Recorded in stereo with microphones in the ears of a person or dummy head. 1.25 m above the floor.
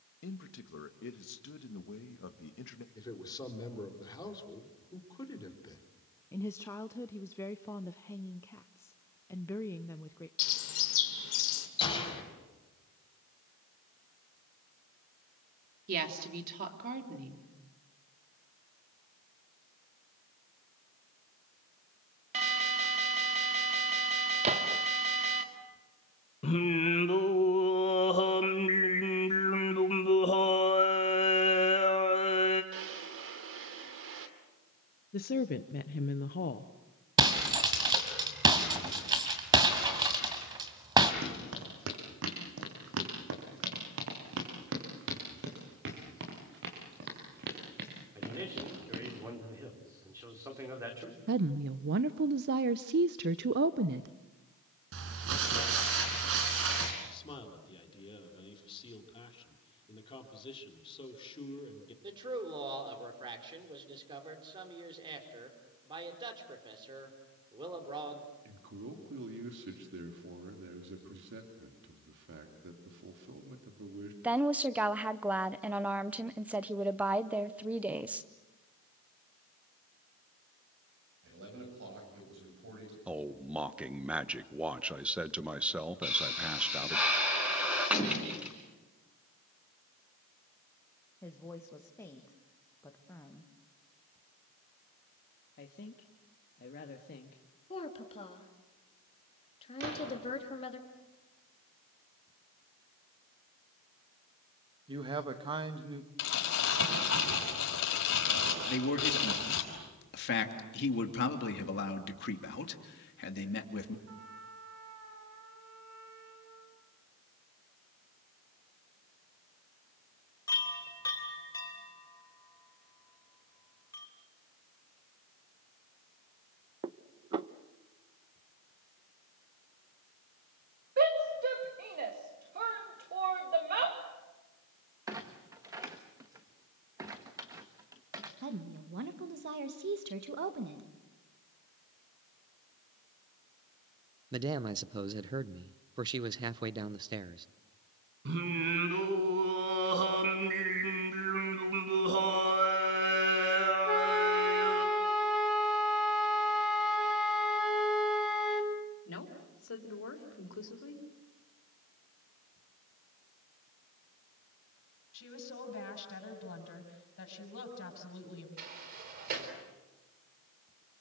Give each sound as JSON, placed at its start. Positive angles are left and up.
{"t": 0.2, "sound": "a man speaking", "side_deg": 65, "distance_m": 1.5}
{"t": 3.0, "sound": "a man speaking", "side_deg": 20, "distance_m": 3.5}
{"t": 6.3, "sound": "a woman speaking", "side_deg": 15, "distance_m": 0.6}
{"t": 10.4, "sound": "a bird", "side_deg": 70, "distance_m": 1.9}
{"t": 11.8, "sound": "a gunshot", "side_deg": 25, "distance_m": 5.5}
{"t": 15.9, "sound": "a woman speaking", "side_deg": -50, "distance_m": 3.0}
{"t": 22.3, "sound": "an alarm", "side_deg": -40, "distance_m": 2.0}
{"t": 24.4, "sound": "a gunshot", "side_deg": -40, "distance_m": 0.6}
{"t": 26.4, "sound": "singing", "side_deg": 30, "distance_m": 1.3}
{"t": 32.7, "sound": "a drawer", "side_deg": -70, "distance_m": 2.5}
{"t": 35.1, "sound": "a woman speaking", "side_deg": 45, "distance_m": 0.7}
{"t": 37.2, "sound": "breaking glass", "side_deg": -25, "distance_m": 2.5}
{"t": 41.2, "sound": "running footsteps", "side_deg": -65, "distance_m": 4.5}
{"t": 48.1, "sound": "a man speaking", "side_deg": -20, "distance_m": 4.0}
{"t": 51.3, "sound": "a woman speaking", "side_deg": -55, "distance_m": 0.7}
{"t": 54.9, "sound": "crumpling", "side_deg": -70, "distance_m": 3.0}
{"t": 57.0, "sound": "a man speaking", "side_deg": 25, "distance_m": 3.5}
{"t": 62.0, "sound": "a man speaking", "side_deg": -25, "distance_m": 4.5}
{"t": 68.5, "sound": "a man speaking", "side_deg": -65, "distance_m": 3.0}
{"t": 74.2, "sound": "a woman speaking", "side_deg": -10, "distance_m": 0.9}
{"t": 81.2, "sound": "a man speaking", "side_deg": -60, "distance_m": 8.5}
{"t": 83.1, "sound": "a man speaking", "side_deg": -10, "distance_m": 1.1}
{"t": 86.0, "sound": "a pop", "side_deg": -10, "distance_m": 4.0}
{"t": 91.2, "sound": "a woman speaking", "side_deg": 10, "distance_m": 1.5}
{"t": 95.6, "sound": "a man speaking", "side_deg": 50, "distance_m": 1.6}
{"t": 97.7, "sound": "a woman speaking", "side_deg": 30, "distance_m": 3.0}
{"t": 99.8, "sound": "a gunshot", "side_deg": -55, "distance_m": 4.5}
{"t": 104.9, "sound": "a man speaking", "side_deg": -30, "distance_m": 1.6}
{"t": 106.2, "sound": "crumpling", "side_deg": 75, "distance_m": 5.5}
{"t": 108.7, "sound": "a man speaking", "side_deg": 60, "distance_m": 2.5}
{"t": 114.1, "sound": "a trumpet", "side_deg": -85, "distance_m": 5.0}
{"t": 120.5, "sound": "a chime", "side_deg": 15, "distance_m": 3.0}
{"t": 126.8, "sound": "dishes clattering", "side_deg": -25, "distance_m": 0.6}
{"t": 131.0, "sound": "a shout", "side_deg": -45, "distance_m": 2.5}
{"t": 135.1, "sound": "a clunk", "side_deg": -20, "distance_m": 1.5}
{"t": 138.4, "sound": "a woman speaking", "side_deg": -55, "distance_m": 1.7}
{"t": 144.3, "sound": "a man speaking", "side_deg": -25, "distance_m": 0.7}
{"t": 148.2, "sound": "singing", "side_deg": -60, "distance_m": 3.0}
{"t": 153.8, "sound": "a flute", "side_deg": -5, "distance_m": 4.5}
{"t": 159.1, "sound": "a woman speaking", "side_deg": 75, "distance_m": 3.5}
{"t": 165.1, "sound": "a woman speaking", "side_deg": 70, "distance_m": 6.5}
{"t": 168.6, "sound": "a sliding door", "side_deg": -55, "distance_m": 4.0}